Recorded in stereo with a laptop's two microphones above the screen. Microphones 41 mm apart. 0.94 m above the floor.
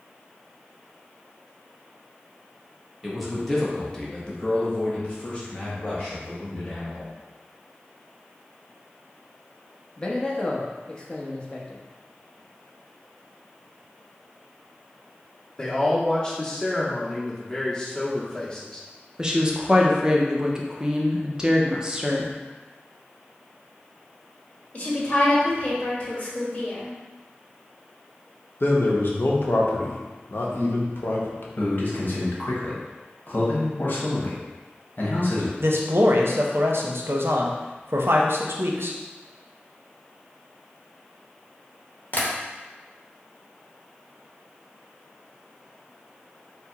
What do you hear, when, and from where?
3.0 s a man speaking: centre (ahead or behind), 0.9 m; by 7.1 s 30° left (ahead or behind), 1.9 m
10.0 s a man speaking: 20° left (ahead or behind), 0.9 m
15.6 s a man speaking: 20° left (ahead or behind), 1.5 m
19.2 s a woman speaking: 15° right (ahead or behind), 0.6 m
24.7 s a woman speaking: 30° left (ahead or behind), 1.6 m
28.6 s a man speaking: 60° left (ahead or behind), 0.7 m
31.6 s a man speaking: 55° left (ahead or behind), 1.0 m
35.6 s a man speaking: 70° right (ahead or behind), 0.6 m
42.1 s tapping: 45° left (ahead or behind), 1.1 m